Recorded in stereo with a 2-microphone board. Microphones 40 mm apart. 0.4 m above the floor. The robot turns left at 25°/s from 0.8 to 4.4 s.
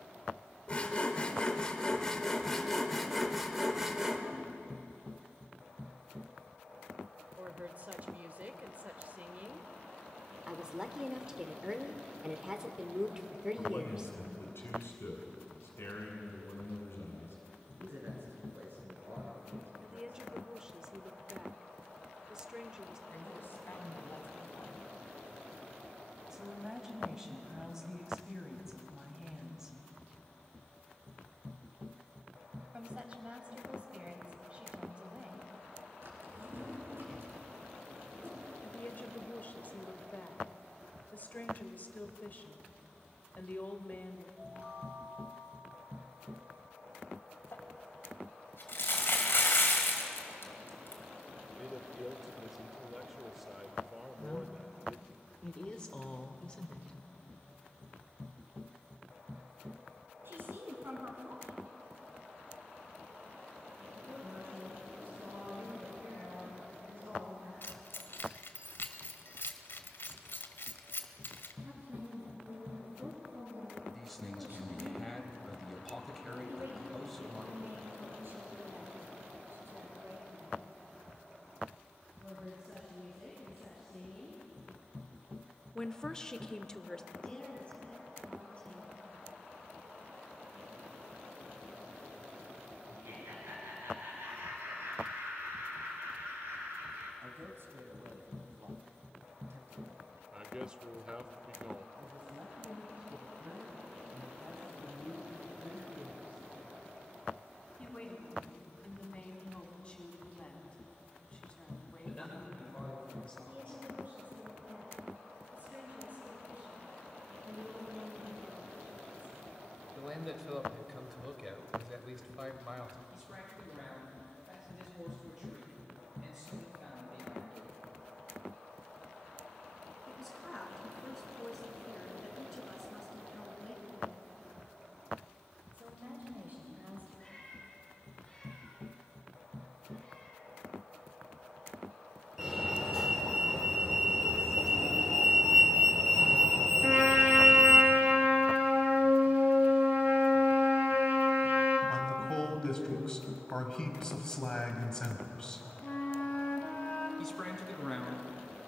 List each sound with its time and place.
0.7 s sawing: 60° left, 1.7 m; by 4.2 s 25° right, 1.7 m
7.4 s a woman speaking: 40° right (ahead or behind), 1.0 m
10.5 s a woman speaking: 20° right (ahead or behind), 1.0 m
13.6 s a man speaking: 70° left (ahead or behind), 2.5 m
17.8 s a man speaking: 60° right (ahead or behind), 5 m
19.8 s a woman speaking: 15° right (ahead or behind), 0.9 m
23.1 s a woman speaking: 60° left (ahead or behind), 3 m
26.3 s a woman speaking: 10° right (ahead or behind), 3 m
32.7 s a woman speaking: 25° right (ahead or behind), 2.5 m
36.0 s a drawer: 60° right (ahead or behind), 3 m
38.6 s a woman speaking: 40° left (ahead or behind), 1.5 m
44.4 s a chime: 55° right (ahead or behind), 7 m
47.5 s crumpling: 60° left (ahead or behind), 2.5 m
51.6 s a man speaking: 5° right (ahead or behind), 1.0 m
54.2 s a woman speaking: 20° left (ahead or behind), 1.1 m
60.2 s a woman speaking: 60° right (ahead or behind), 4 m
63.9 s a woman speaking: 75° right (ahead or behind), 8 m
67.6 s keys jangling: 60° left (ahead or behind), 1.1 m
71.6 s a woman speaking: 50° right (ahead or behind), 6 m
73.9 s a man speaking: 5° left (ahead or behind), 2.5 m
76.5 s a woman speaking: 65° right (ahead or behind), 7.5 m
82.2 s a woman speaking: 15° right (ahead or behind), 4.5 m
85.8 s a woman speaking: 15° left (ahead or behind), 0.9 m
87.1 s a woman speaking: 25° left (ahead or behind), 9 m
92.9 s laughter: 75° right (ahead or behind), 7 m
97.2 s a man speaking: 70° right (ahead or behind), 2 m
100.3 s a man speaking: 20° right (ahead or behind), 0.8 m
102.0 s a woman speaking: 45° right (ahead or behind), 3 m
107.8 s a woman speaking: 25° left (ahead or behind), 4 m
112.0 s a man speaking: 20° left (ahead or behind), 9 m
113.4 s a woman speaking: 45° right (ahead or behind), 6 m
120.0 s a man speaking: 5° right (ahead or behind), 2 m
123.1 s a man speaking: 10° right (ahead or behind), 7.5 m
130.1 s a woman speaking: 5° left (ahead or behind), 4.5 m
135.7 s a woman speaking: 45° right (ahead or behind), 2 m
137.2 s a cat meowing: 25° left (ahead or behind), 9.5 m
142.4 s a fire alarm: 10° right (ahead or behind), 1.8 m
146.8 s a trumpet: 50° right (ahead or behind), 2 m
151.9 s a man speaking: 15° left (ahead or behind), 2 m
155.8 s a flute: 35° left (ahead or behind), 1.7 m
157.2 s a man speaking: 5° left (ahead or behind), 3 m